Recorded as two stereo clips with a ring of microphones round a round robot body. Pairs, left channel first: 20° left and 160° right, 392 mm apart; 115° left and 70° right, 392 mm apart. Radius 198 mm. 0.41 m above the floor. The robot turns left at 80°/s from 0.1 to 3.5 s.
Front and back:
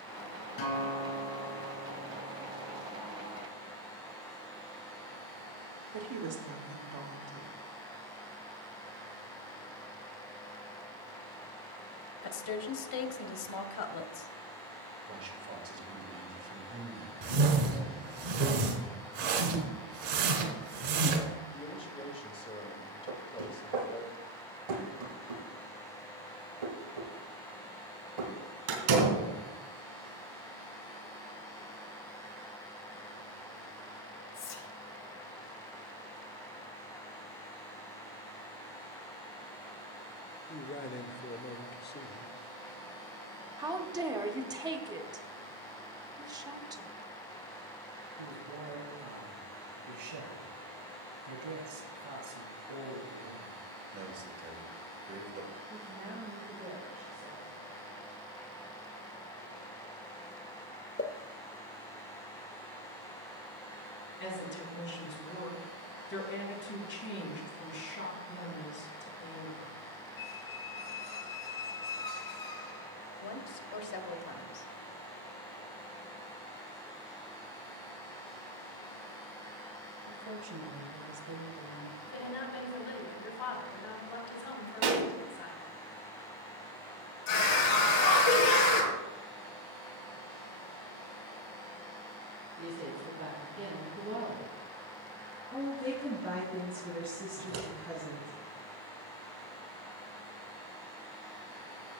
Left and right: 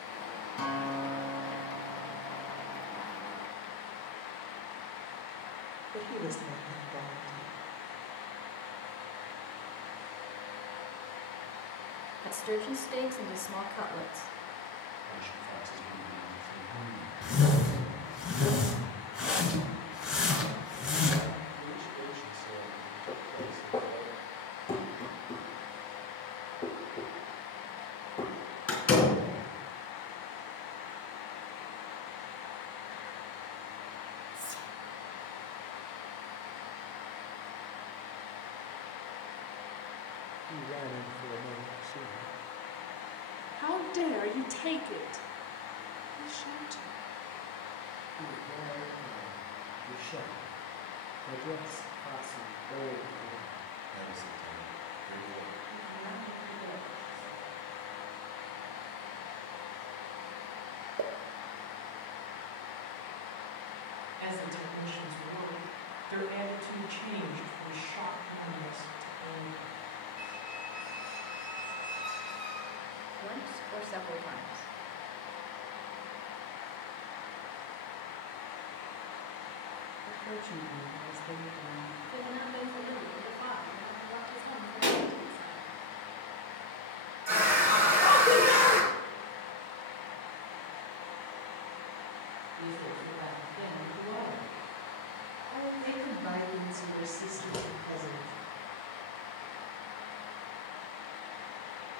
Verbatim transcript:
Perché questa importante? Cut sturgeon steaks into small cutlets. He ran in for a moment to see her. How dare you take it? You shouted. He was born on the shell. The dress fastened all over the way. That was the time. Very well. You can run in the door, she said. As the technicians worked, their attitude changed from shocked numbness to anger. Once or several times. Unfortunately, I was thinking they didn't have anything familiar with the father. They don't love his home for a inside. These days we're back again with the water. Oh, they could buy things for their sisters and cousins.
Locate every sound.
0.6 s a guitar: 65° left, 3 m; by 2.9 s 120° right, 3 m
5.9 s a woman speaking: 140° right, 1.3 m
12.2 s a woman speaking: 30° left, 1.3 m
15.1 s a man speaking: 105° right, 2.5 m
17.2 s a whoosh: 155° right, 2.5 m
21.5 s a man speaking: 55° right, 2 m
23.1 s knocking: 170° right, 6 m
28.7 s a door slam: 160° right, 4 m
34.3 s whispering: 15° right, 1.8 m
40.5 s a man speaking: 45° left, 0.8 m
43.6 s a woman speaking: 130° left, 0.9 m
48.2 s a man speaking: 170° right, 5 m
53.9 s a man speaking: 105° right, 2.5 m
55.7 s a woman speaking: 90° right, 1.9 m
61.0 s a pop: 40° right, 0.6 m
64.2 s a woman speaking: 40° right, 4 m
70.2 s a squeak: 10° right, 1.3 m
73.2 s a woman speaking: 20° left, 1.6 m
80.1 s a woman speaking: straight behind, 2.5 m
82.0 s a woman speaking: straight ahead, 3.5 m
84.8 s a pop: 130° right, 2.5 m
87.3 s a scream: 20° left, 5.5 m
92.6 s a woman speaking: 100° right, 3.5 m
95.5 s a woman speaking: 80° right, 4.5 m
97.4 s scissors: 170° right, 5 m